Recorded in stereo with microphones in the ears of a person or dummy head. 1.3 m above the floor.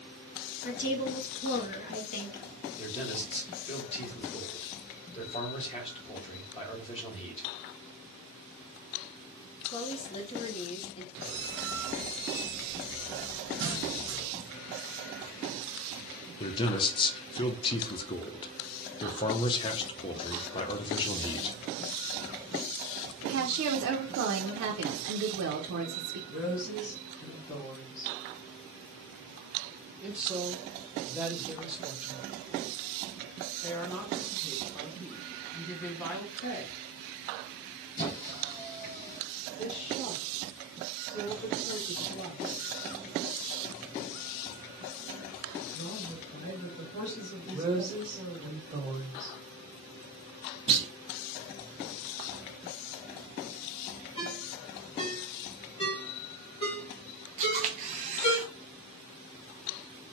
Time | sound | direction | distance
0.6 | a woman speaking | 50° left (ahead or behind) | 1.1 m
2.8 | a man speaking | 35° left (ahead or behind) | 1.4 m
9.7 | a woman speaking | 30° left (ahead or behind) | 0.6 m
11.2 | a squeak | 55° right (ahead or behind) | 0.9 m
16.4 | a man speaking | 25° left (ahead or behind) | 0.5 m
23.2 | a woman speaking | 85° right | 0.8 m
26.3 | a woman speaking | 20° left (ahead or behind) | 1.6 m
30.0 | a man speaking | 5° right (ahead or behind) | 0.7 m
33.6 | a woman speaking | 10° left (ahead or behind) | 1.4 m
36.3 | a man speaking | 70° left (ahead or behind) | 1.8 m
38.0 | a squeak | 45° left (ahead or behind) | 2.5 m
39.6 | a woman speaking | 40° left (ahead or behind) | 1.7 m
45.7 | a woman speaking | 25° left (ahead or behind) | 2.5 m
47.5 | a woman speaking | 20° right (ahead or behind) | 1.4 m
50.7 | a clunk | 25° right (ahead or behind) | 0.7 m
54.2 | a ringtone | 35° left (ahead or behind) | 1.1 m
57.4 | a camera shutter | 30° right (ahead or behind) | 0.5 m